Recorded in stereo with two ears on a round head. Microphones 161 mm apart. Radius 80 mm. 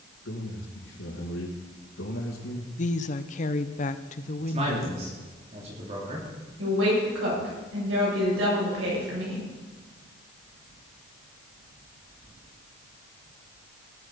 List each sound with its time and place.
0.2 s a man speaking: 85° left, 2.5 m
2.8 s a woman speaking: 45° left (ahead or behind), 0.7 m
4.4 s a man speaking: 35° right (ahead or behind), 3 m
6.6 s a woman speaking: 85° right, 7 m